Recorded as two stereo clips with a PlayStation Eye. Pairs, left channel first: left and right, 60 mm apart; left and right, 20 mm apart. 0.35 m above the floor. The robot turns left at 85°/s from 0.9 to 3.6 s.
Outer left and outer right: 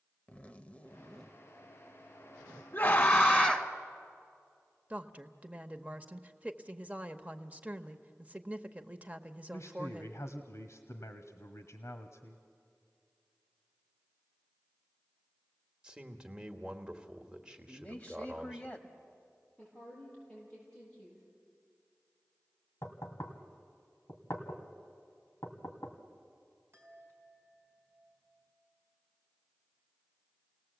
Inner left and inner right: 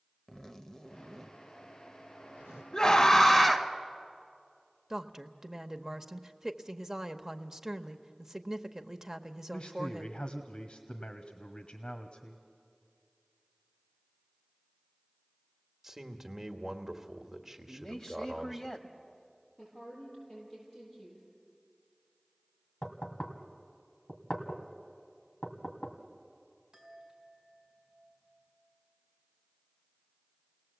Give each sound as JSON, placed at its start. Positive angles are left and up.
{"t": 0.3, "sound": "a zipper", "azimuth_deg": 35, "distance_m": 0.8}
{"t": 2.7, "sound": "a scream", "azimuth_deg": 85, "distance_m": 1.1}
{"t": 4.9, "sound": "a woman speaking", "side_deg": -25, "distance_m": 0.9}
{"t": 9.5, "sound": "a man speaking", "side_deg": 60, "distance_m": 1.5}
{"t": 15.8, "sound": "a man speaking", "side_deg": -15, "distance_m": 1.3}
{"t": 17.7, "sound": "a man speaking", "side_deg": 20, "distance_m": 2.0}
{"t": 19.6, "sound": "a woman speaking", "side_deg": 20, "distance_m": 8.5}
{"t": 22.8, "sound": "knocking", "side_deg": 55, "distance_m": 2.0}
{"t": 26.7, "sound": "a chime", "side_deg": -40, "distance_m": 3.5}